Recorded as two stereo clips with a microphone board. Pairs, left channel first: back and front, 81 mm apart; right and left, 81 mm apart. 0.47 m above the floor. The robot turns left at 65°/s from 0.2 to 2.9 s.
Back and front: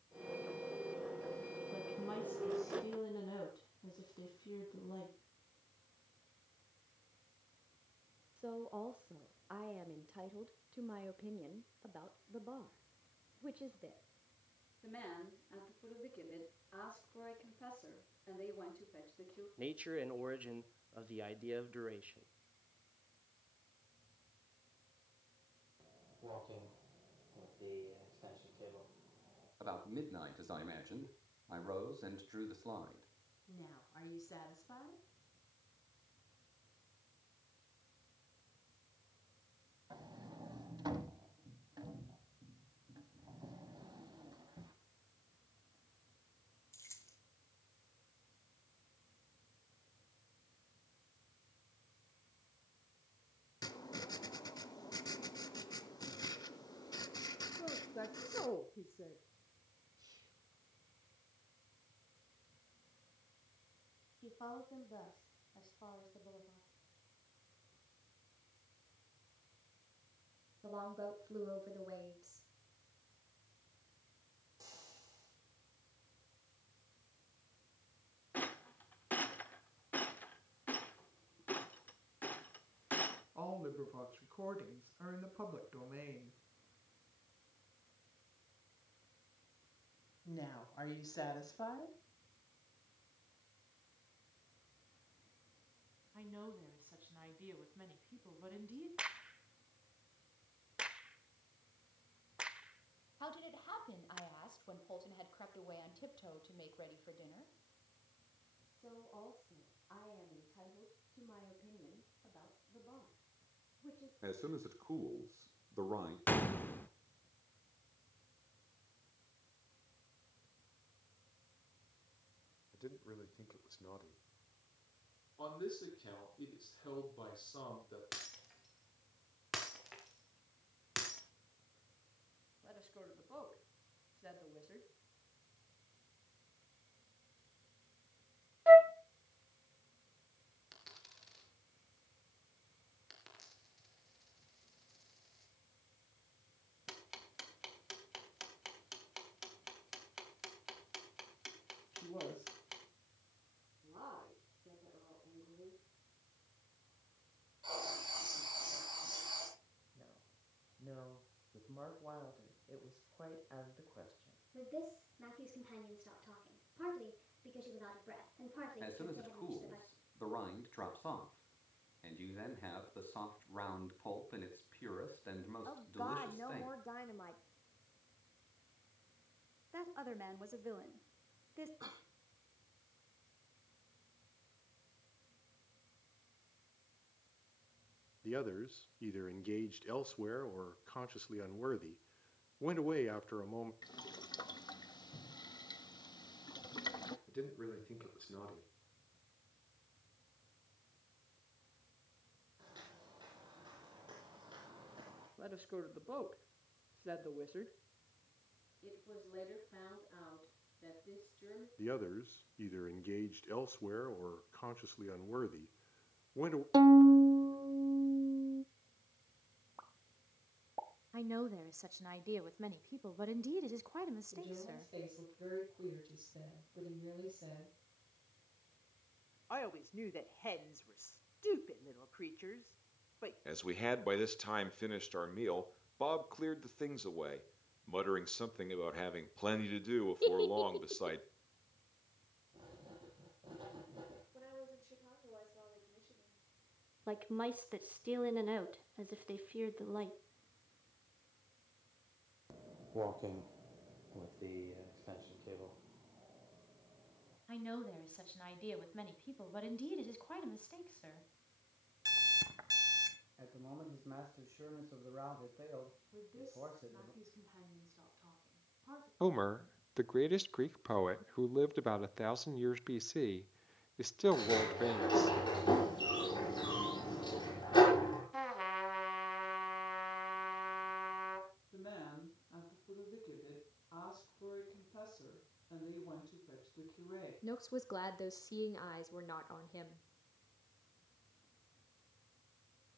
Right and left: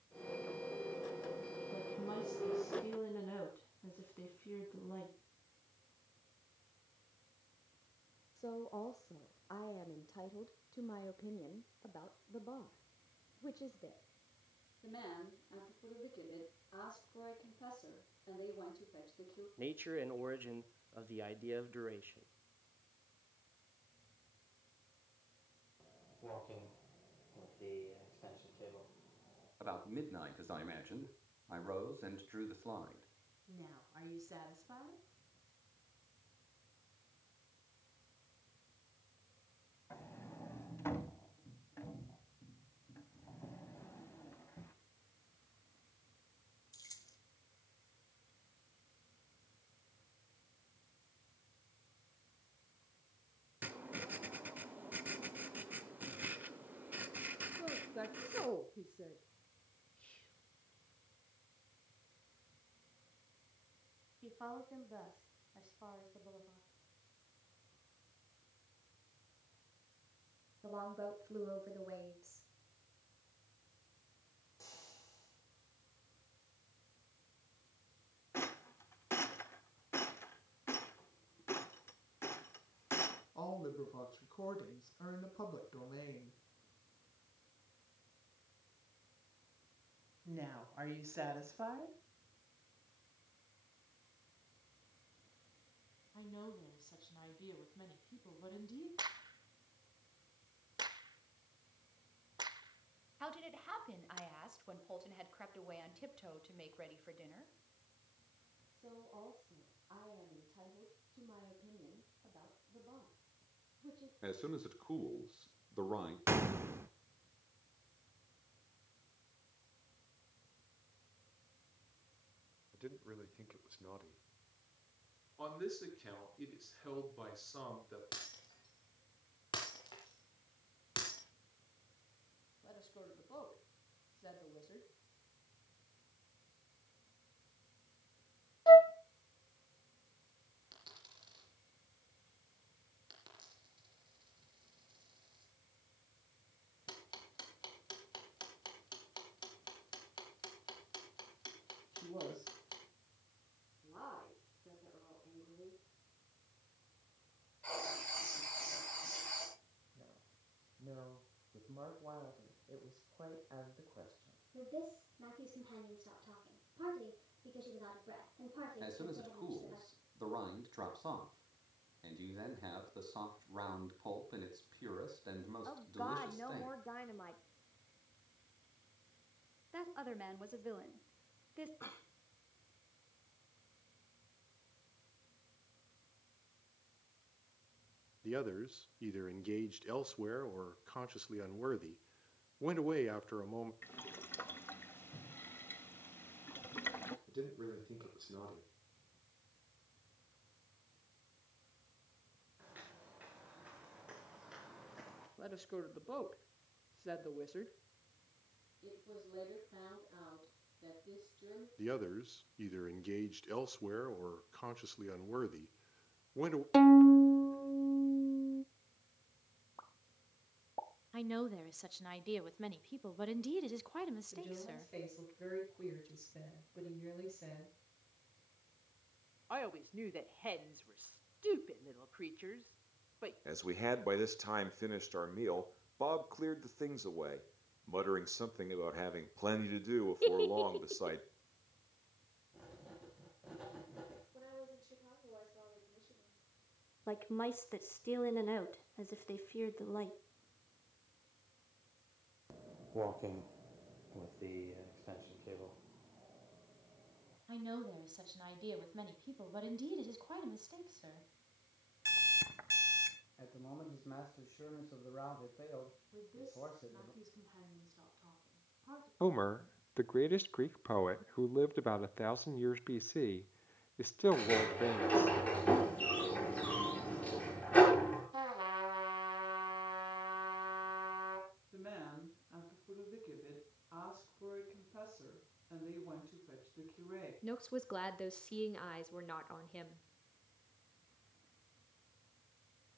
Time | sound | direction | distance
1.7 | a woman speaking | 75° right | 4.5 m
8.4 | a woman speaking | 70° right | 1.0 m
14.8 | a woman speaking | 110° right | 8.5 m
19.6 | a man speaking | 55° left | 1.0 m
25.8 | footsteps | 15° right | 8.5 m
29.6 | a man speaking | 35° left | 3.5 m
33.5 | a woman speaking | 135° left | 4 m
39.9 | a sliding door | 30° right | 1.4 m
46.7 | keys jangling | 130° right | 1.5 m
53.6 | writing | 155° left | 0.9 m
57.6 | a woman speaking | 155° left | 1.3 m
60.0 | whispering | 20° right | 1.7 m
64.2 | a woman speaking | 165° left | 4 m
70.6 | a woman speaking | 40° left | 5 m
74.6 | frying | 40° right | 5.5 m
78.3 | a rattle | 125° right | 1.0 m
83.3 | a woman speaking | 65° right | 4.5 m
90.2 | a woman speaking | 145° left | 3.5 m
96.1 | a woman speaking | 70° right | 4 m
99.0 | a crack | 75° left | 0.8 m
103.2 | a woman speaking | 170° left | 2.5 m
108.8 | a woman speaking | 115° left | 4.5 m
114.2 | a man speaking | 20° left | 1.7 m
116.3 | a gunshot | 125° left | 0.8 m
122.7 | a man speaking | 160° left | 1.6 m
125.4 | a man speaking | straight behind | 6.5 m
128.1 | breaking glass | 90° right | 3.5 m
132.6 | a woman speaking | 75° right | 3.5 m
138.7 | a flute | 70° right | 0.6 m
140.7 | a dropped coin | 90° left | 4.5 m
146.9 | ticking | 85° right | 3 m
151.9 | a man speaking | 115° left | 3.5 m
153.8 | a woman speaking | straight ahead | 6 m
157.6 | writing | 15° right | 9.5 m
159.9 | a woman speaking | 80° left | 2.5 m
164.5 | a woman speaking | 70° left | 7.5 m
168.8 | a man speaking | 115° left | 4 m
175.7 | a woman speaking | 150° right | 1.0 m
179.7 | a woman speaking | 30° left | 1.6 m
181.8 | a cough | 35° right | 2 m
188.2 | a man speaking | 140° left | 0.8 m
193.8 | boiling | 150° right | 0.6 m
197.3 | a man speaking | 105° left | 6.5 m
202.6 | footsteps | 25° left | 6.5 m
205.4 | a woman speaking | 10° left | 1.0 m
208.8 | a woman speaking | 110° left | 6.5 m
211.8 | a man speaking | 175° left | 0.9 m
216.7 | a violin | straight ahead | 0.6 m
219.8 | a pop | 55° right | 0.9 m
221.1 | a woman speaking | straight ahead | 0.9 m
224.3 | a woman speaking | 5° right | 9.5 m
229.5 | a woman speaking | 145° left | 1.0 m
233.4 | a man speaking | 105° left | 1.2 m
240.2 | a giggle | 155° right | 0.8 m
242.5 | writing | 10° left | 4.5 m
244.3 | a woman speaking | 55° left | 9.5 m
247.1 | a woman speaking | 55° right | 1.5 m
252.5 | footsteps | 40° left | 1.4 m
257.5 | a woman speaking | 105° left | 3.5 m
262.1 | an alarm clock | 40° left | 1.0 m
263.4 | a man speaking | 45° right | 2.5 m
266.1 | a woman speaking | 50° left | 5.5 m
269.2 | a man speaking | 85° right | 0.7 m
274.3 | a sliding door | 160° right | 7 m
278.3 | a trumpet | 85° left | 2.5 m
281.7 | a woman speaking | 160° left | 6 m
287.4 | a woman speaking | 165° right | 1.2 m